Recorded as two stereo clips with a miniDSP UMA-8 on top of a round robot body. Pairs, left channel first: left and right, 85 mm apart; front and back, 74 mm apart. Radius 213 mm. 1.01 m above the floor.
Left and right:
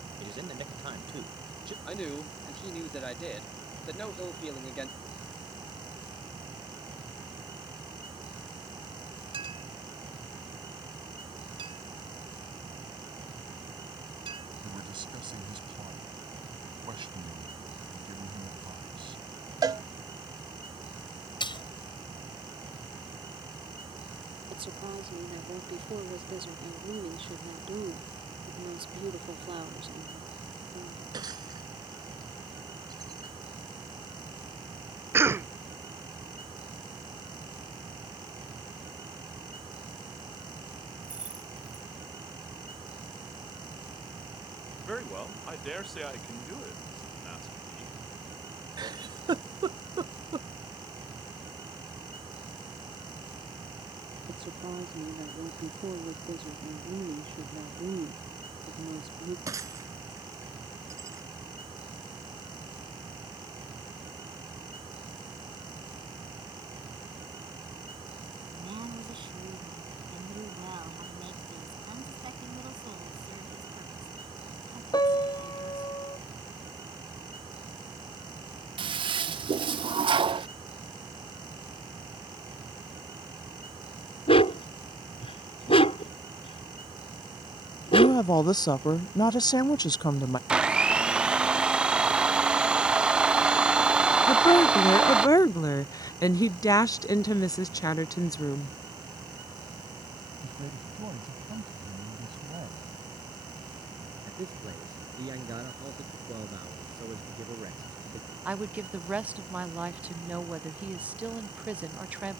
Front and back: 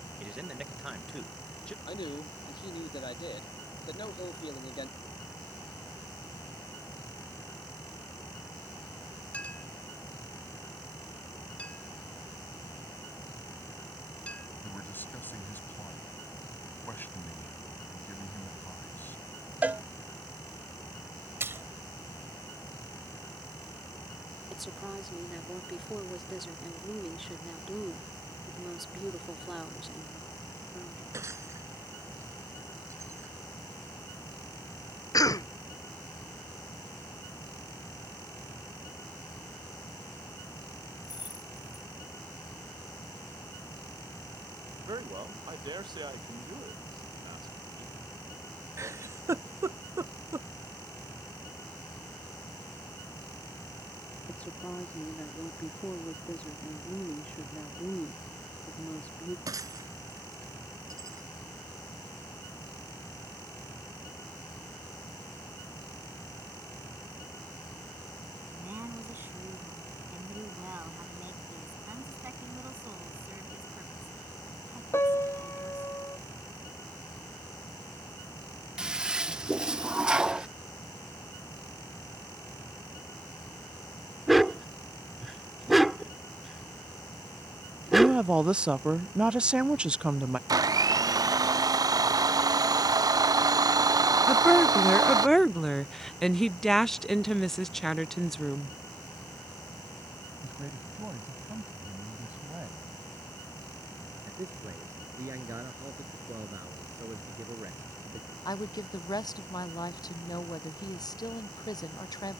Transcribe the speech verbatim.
It is in the nick of time, too. Chip I knew, and he knew that I did, but no ill feeling against... They were discussing his plight, questioning him, and giving him advice. It surprised me that what before was desert and gloomy should now bloom with the most beautiful flowers in the world. Very well. I dare say I can do it. It surprised me that what before was desert and gloomy should now bloom with the most beautiful. The man was a shrewd one and knew well how to make these unsuspecting little souls serve his purpose. You have all the supper, not a sandwich has come to my... A burglar, a burglar! And he dashed into Missus Chatterton's room. The greatest joy to come to him in this way. At this place, the Yangada halted for twelve hours so as to give a rest to the... I would give the rest of my life to know whether he is still in prison or trapped.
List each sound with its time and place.
0.2 s a man speaking: 110° right; by 1.8 s 75° right
1.9 s a man speaking: 10° left
9.3 s a clink: 75° right
14.6 s a man speaking: 65° right
19.6 s a cowbell: 115° right
21.4 s a splash: 120° left
24.5 s a woman speaking: 90° right
31.1 s breaking glass: 130° right
35.1 s a cough: 30° right
41.0 s keys jangling: 15° right
44.9 s a man speaking: straight behind
48.8 s a giggle: 130° right
54.3 s a woman speaking: 70° right
59.5 s breaking glass: 140° right
68.5 s a woman speaking: 120° right
74.9 s a piano: 50° left
78.8 s a toilet flushing: 100° right
84.3 s a dog barking: 90° left
87.9 s a woman speaking: 105° left
90.5 s a blender: 170° right
94.3 s a woman speaking: 80° left
100.4 s a man speaking: 110° right
104.3 s a man speaking: 130° right
108.5 s a woman speaking: 20° right